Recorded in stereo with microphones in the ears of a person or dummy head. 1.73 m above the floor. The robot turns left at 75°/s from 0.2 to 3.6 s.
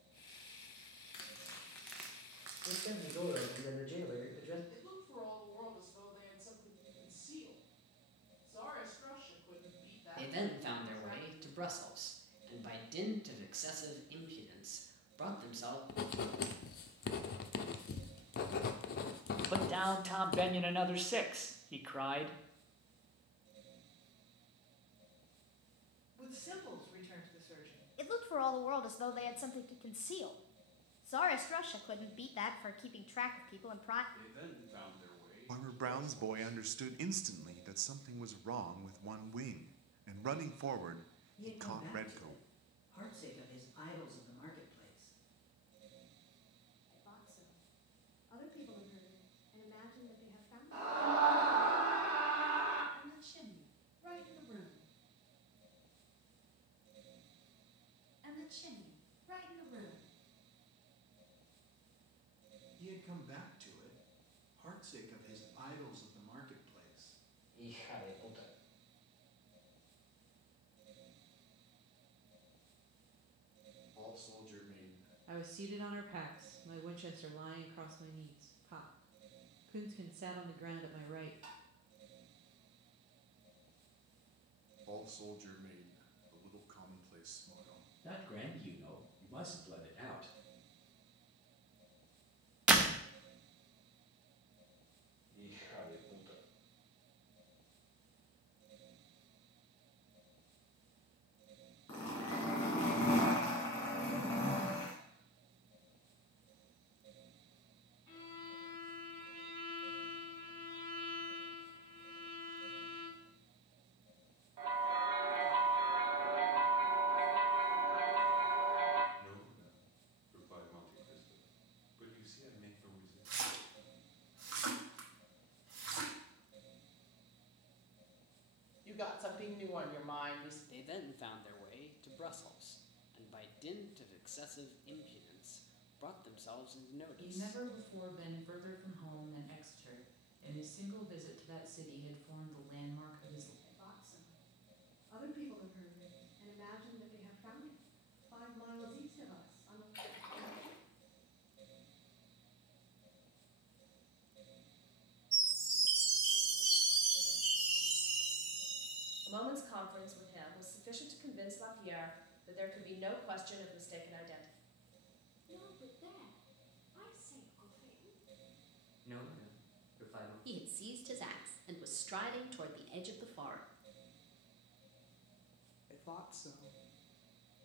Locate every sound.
1.1 s tearing paper: 30° left (ahead or behind), 0.9 m; by 3.6 s 30° right (ahead or behind), 0.9 m
2.6 s a man speaking: 115° right, 2.5 m; by 4.6 s 175° left, 2.5 m
4.7 s a woman speaking: 20° left (ahead or behind), 3.5 m
10.2 s a man speaking: 60° right (ahead or behind), 1.3 m
15.9 s writing: 55° left (ahead or behind), 0.6 m
19.5 s a man speaking: 5° right (ahead or behind), 0.8 m
26.1 s a woman speaking: 15° right (ahead or behind), 3 m
28.0 s a woman speaking: 35° left (ahead or behind), 0.5 m
34.1 s a man speaking: 25° right (ahead or behind), 1.6 m
35.5 s a man speaking: 70° right (ahead or behind), 0.5 m
41.4 s a man speaking: 15° left (ahead or behind), 3.5 m
46.9 s a woman speaking: 15° left (ahead or behind), 1.7 m
50.7 s a scream: 50° right (ahead or behind), 2 m
52.9 s a woman speaking: 35° right (ahead or behind), 2.0 m
58.2 s a woman speaking: 60° right (ahead or behind), 2 m
62.8 s a man speaking: 30° right (ahead or behind), 2 m
67.5 s a man speaking: 5° right (ahead or behind), 3.5 m
74.0 s a man speaking: centre (ahead or behind), 3 m
75.3 s a woman speaking: 45° right (ahead or behind), 0.6 m
81.4 s tapping: 35° right (ahead or behind), 2.5 m
84.9 s a man speaking: 60° right (ahead or behind), 1.1 m
88.0 s a man speaking: 10° left (ahead or behind), 2.5 m
92.7 s a door slam: 10° right (ahead or behind), 0.7 m
95.3 s a man speaking: 20° right (ahead or behind), 1.2 m
101.9 s a zipper: 20° left (ahead or behind), 3 m
108.1 s a violin: 15° left (ahead or behind), 3.5 m
114.6 s a bell: 30° right (ahead or behind), 0.6 m
119.2 s a man speaking: 15° right (ahead or behind), 3 m
123.2 s a splash: 80° right, 1.4 m
128.8 s a woman speaking: 10° left (ahead or behind), 1.8 m
130.7 s a man speaking: 35° left (ahead or behind), 0.7 m
137.2 s a woman speaking: 80° right, 1.7 m
143.6 s a woman speaking: 5° right (ahead or behind), 2.5 m
149.9 s a splash: 20° left (ahead or behind), 1.1 m
155.3 s a chime: 5° right (ahead or behind), 3.5 m
159.3 s a woman speaking: 25° right (ahead or behind), 1.6 m
165.5 s a woman speaking: 25° right (ahead or behind), 3.5 m
169.0 s a man speaking: 10° right (ahead or behind), 2.5 m
170.4 s a woman speaking: 35° right (ahead or behind), 0.8 m
175.9 s a woman speaking: 35° left (ahead or behind), 0.8 m